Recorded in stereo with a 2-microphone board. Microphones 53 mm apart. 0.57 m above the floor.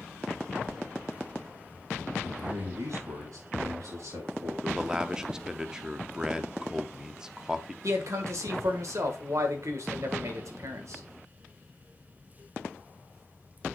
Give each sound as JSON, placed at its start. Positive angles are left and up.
{"t": 2.2, "sound": "a man speaking", "side_deg": -80, "distance_m": 5.5}
{"t": 4.6, "sound": "a man speaking", "side_deg": -10, "distance_m": 0.7}
{"t": 7.8, "sound": "a man speaking", "side_deg": -65, "distance_m": 1.7}